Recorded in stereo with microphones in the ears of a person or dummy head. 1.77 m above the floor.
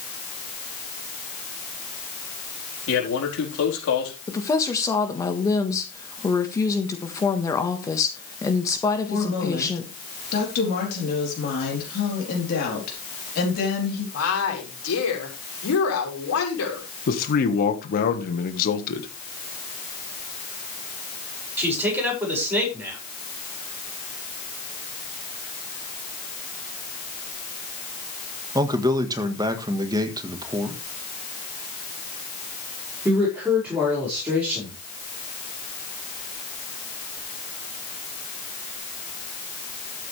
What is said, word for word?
You had one or two close calls. The professor saw that my limbs were refusing to perform their office, and in spite of his impatience... Doctor Martineau's mind hung in doubt, and then he... My dear, you're a wonder. The three walked round him and exulted. She's taken up with a snake now. Uncle Billy turned back from the gate to the port. We recur to our illustration.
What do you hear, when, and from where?
2.9 s a man speaking: 75° left (ahead or behind), 4.5 m
4.3 s a woman speaking: 15° left (ahead or behind), 1.5 m
9.1 s a woman speaking: 55° left (ahead or behind), 4 m
14.1 s a woman speaking: 85° left, 5.5 m
17.1 s a man speaking: 50° left (ahead or behind), 1.6 m
21.6 s a man speaking: 10° right (ahead or behind), 6.5 m
28.6 s a man speaking: 20° right (ahead or behind), 1.6 m
33.0 s a man speaking: 5° right (ahead or behind), 5.5 m